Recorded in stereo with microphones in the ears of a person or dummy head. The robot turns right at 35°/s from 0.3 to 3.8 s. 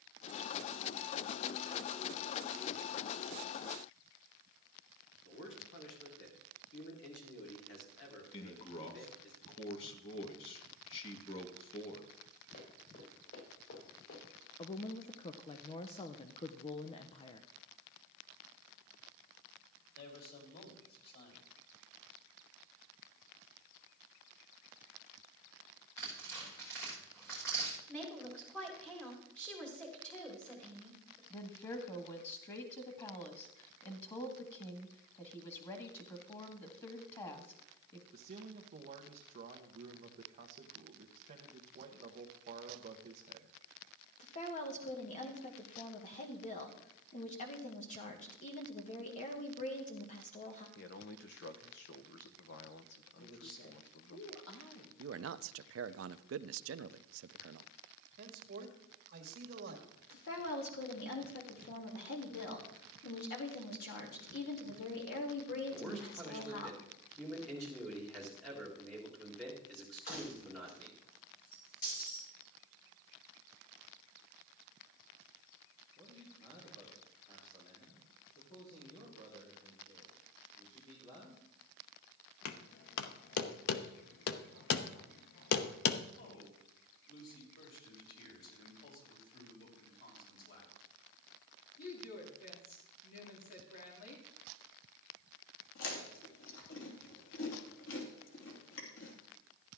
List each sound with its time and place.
5.2 s a man speaking: 70° left (ahead or behind), 3.5 m
8.3 s a man speaking: 40° left (ahead or behind), 1.9 m
12.5 s running footsteps: 70° left (ahead or behind), 7 m
14.6 s a woman speaking: 30° left (ahead or behind), 0.7 m
20.0 s a man speaking: 65° left (ahead or behind), 3.5 m
26.0 s tearing paper: 15° left (ahead or behind), 5 m
27.9 s a woman speaking: 5° left (ahead or behind), 4 m
31.3 s a woman speaking: 30° left (ahead or behind), 1.4 m
38.1 s a man speaking: 45° right (ahead or behind), 1.0 m
44.2 s a woman speaking: 40° left (ahead or behind), 1.7 m
50.8 s a man speaking: 65° left (ahead or behind), 1.1 m
53.2 s a man speaking: 75° left (ahead or behind), 2.5 m
55.0 s a man speaking: 80° right, 0.5 m
58.2 s a man speaking: 55° right (ahead or behind), 1.7 m
60.1 s a woman speaking: 60° left (ahead or behind), 2.5 m
65.7 s a man speaking: centre (ahead or behind), 3 m
70.1 s keys jangling: 50° left (ahead or behind), 4.5 m
76.0 s a man speaking: 35° left (ahead or behind), 4 m
82.5 s knocking: 65° left (ahead or behind), 0.9 m
86.2 s a man speaking: 85° left, 6.5 m
91.8 s a woman speaking: 55° left (ahead or behind), 2.5 m
95.8 s chewing: 80° left, 2.5 m